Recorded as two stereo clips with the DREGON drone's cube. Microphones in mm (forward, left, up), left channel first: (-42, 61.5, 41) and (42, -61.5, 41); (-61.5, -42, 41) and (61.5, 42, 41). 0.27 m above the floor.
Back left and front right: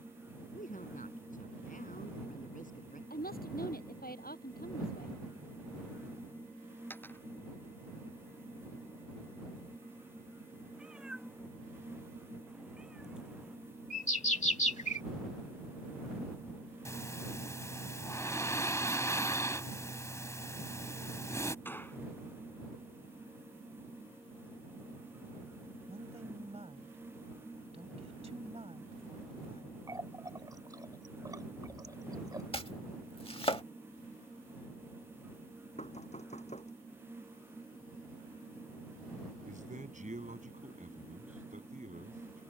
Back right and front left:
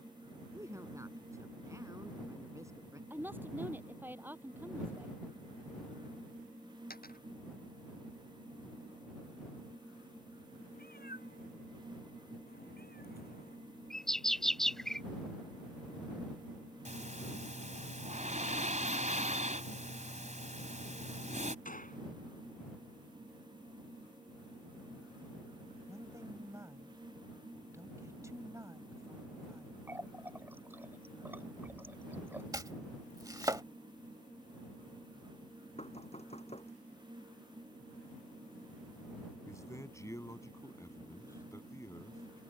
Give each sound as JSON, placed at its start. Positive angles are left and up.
{"t": 0.5, "sound": "a woman speaking", "azimuth_deg": 105}
{"t": 3.1, "sound": "a woman speaking", "azimuth_deg": 110}
{"t": 6.9, "sound": "a dropped coin", "azimuth_deg": -160}
{"t": 10.7, "sound": "a cat meowing", "azimuth_deg": -140}
{"t": 13.9, "sound": "a bird", "azimuth_deg": 130}
{"t": 16.9, "sound": "breathing", "azimuth_deg": 55}
{"t": 21.6, "sound": "a gunshot", "azimuth_deg": -160}
{"t": 25.9, "sound": "a woman speaking", "azimuth_deg": -30}
{"t": 29.9, "sound": "a running tap", "azimuth_deg": -25}
{"t": 32.5, "sound": "chopping", "azimuth_deg": 90}
{"t": 35.8, "sound": "knocking", "azimuth_deg": 165}
{"t": 39.5, "sound": "a man speaking", "azimuth_deg": -80}